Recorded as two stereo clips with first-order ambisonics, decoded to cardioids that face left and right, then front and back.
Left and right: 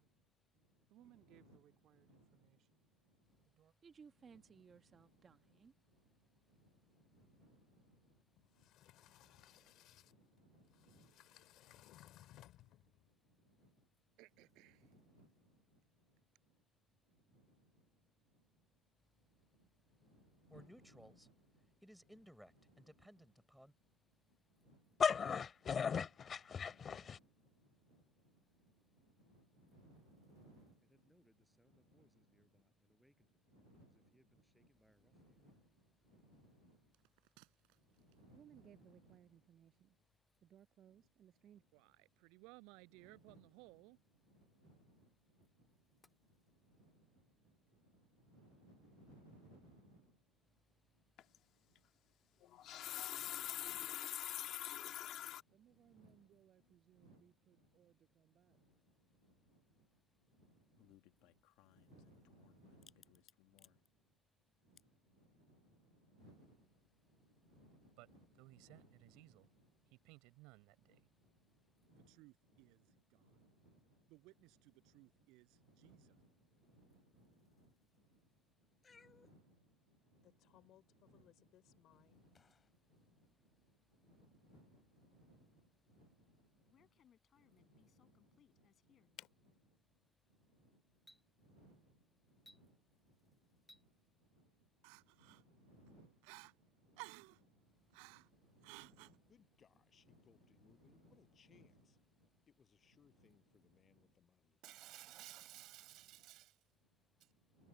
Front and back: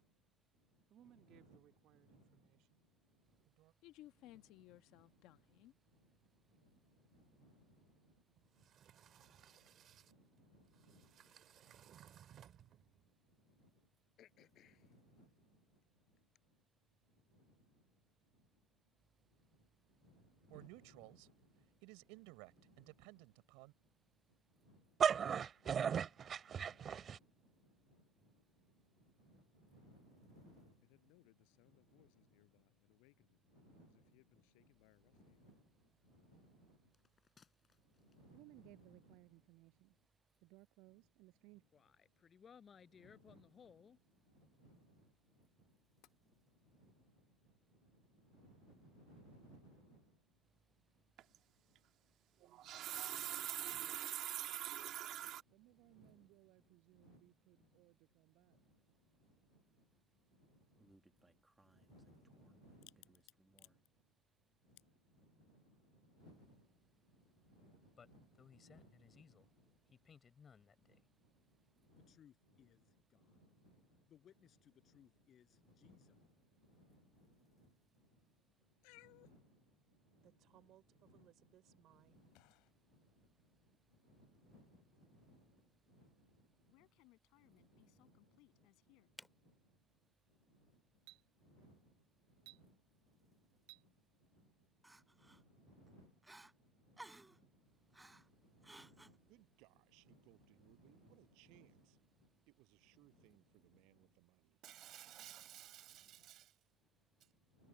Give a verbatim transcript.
The woman gave the required information. The door... Did you fancy yourself dying? We're neutrals. It is indirect and dependent upon... It had noted the sound of voices nearby and awakened him, as if he had been shaken by a ruffian. The woman gave the required information. The door closed, and the strange... Why, pretty well, my dear, upon the whole. Some of our men will, I presume, be put hors de combat. Polluted by crimes and torn by the bitterest war. But though he sat at his easel, he painted none that day. The truth is God. The witness to the truth is Jesus. The tumult of Elizabeth's mind. Where can retirement be so complete as here? Good gosh, he gulped inwardly. What a chance. It was a sure thing for the man with the money.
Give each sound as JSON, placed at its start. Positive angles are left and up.
{"t": 0.9, "sound": "a woman speaking", "azimuth_deg": -125}
{"t": 3.8, "sound": "a woman speaking", "azimuth_deg": -20}
{"t": 8.4, "sound": "a sliding door", "azimuth_deg": 125}
{"t": 14.2, "sound": "throat clearing", "azimuth_deg": -55}
{"t": 20.5, "sound": "a man speaking", "azimuth_deg": 180}
{"t": 25.0, "sound": "a dog barking", "azimuth_deg": 135}
{"t": 30.8, "sound": "a man speaking", "azimuth_deg": 0}
{"t": 36.9, "sound": "a bell", "azimuth_deg": -70}
{"t": 38.3, "sound": "a woman speaking", "azimuth_deg": -150}
{"t": 41.7, "sound": "a woman speaking", "azimuth_deg": -70}
{"t": 46.0, "sound": "tapping", "azimuth_deg": 15}
{"t": 51.2, "sound": "a running tap", "azimuth_deg": 135}
{"t": 55.5, "sound": "a woman speaking", "azimuth_deg": -150}
{"t": 60.8, "sound": "a man speaking", "azimuth_deg": 95}
{"t": 62.8, "sound": "a crack", "azimuth_deg": 25}
{"t": 68.0, "sound": "a man speaking", "azimuth_deg": -70}
{"t": 72.0, "sound": "a man speaking", "azimuth_deg": -60}
{"t": 78.8, "sound": "a cat meowing", "azimuth_deg": 20}
{"t": 80.2, "sound": "a woman speaking", "azimuth_deg": 135}
{"t": 82.3, "sound": "a gunshot", "azimuth_deg": 20}
{"t": 86.7, "sound": "a woman speaking", "azimuth_deg": 30}
{"t": 89.2, "sound": "a camera shutter", "azimuth_deg": 85}
{"t": 91.1, "sound": "a clink", "azimuth_deg": 175}
{"t": 94.8, "sound": "crying", "azimuth_deg": -95}
{"t": 99.3, "sound": "a man speaking", "azimuth_deg": 155}
{"t": 104.6, "sound": "breaking glass", "azimuth_deg": -130}